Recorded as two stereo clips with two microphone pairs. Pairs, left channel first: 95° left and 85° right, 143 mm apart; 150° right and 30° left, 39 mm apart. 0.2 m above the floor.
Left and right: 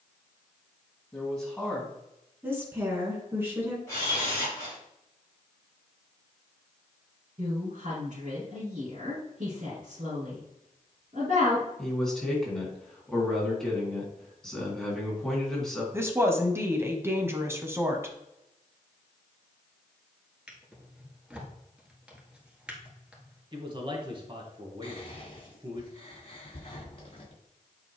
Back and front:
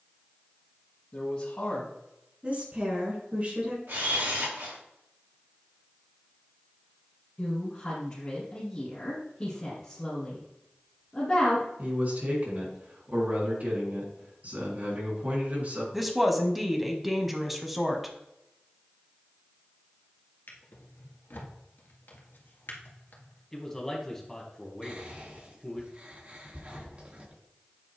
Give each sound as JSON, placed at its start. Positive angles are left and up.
{"t": 1.1, "sound": "a man speaking", "azimuth_deg": 180, "distance_m": 1.3}
{"t": 2.4, "sound": "a woman speaking", "azimuth_deg": -10, "distance_m": 2.5}
{"t": 3.9, "sound": "a camera shutter", "azimuth_deg": 30, "distance_m": 3.5}
{"t": 7.4, "sound": "a woman speaking", "azimuth_deg": -80, "distance_m": 2.5}
{"t": 11.8, "sound": "a man speaking", "azimuth_deg": 10, "distance_m": 2.5}
{"t": 15.9, "sound": "a woman speaking", "azimuth_deg": -40, "distance_m": 1.0}
{"t": 20.5, "sound": "a drawer", "azimuth_deg": -165, "distance_m": 1.6}
{"t": 23.5, "sound": "a man speaking", "azimuth_deg": -75, "distance_m": 1.7}
{"t": 24.8, "sound": "whispering", "azimuth_deg": 70, "distance_m": 1.5}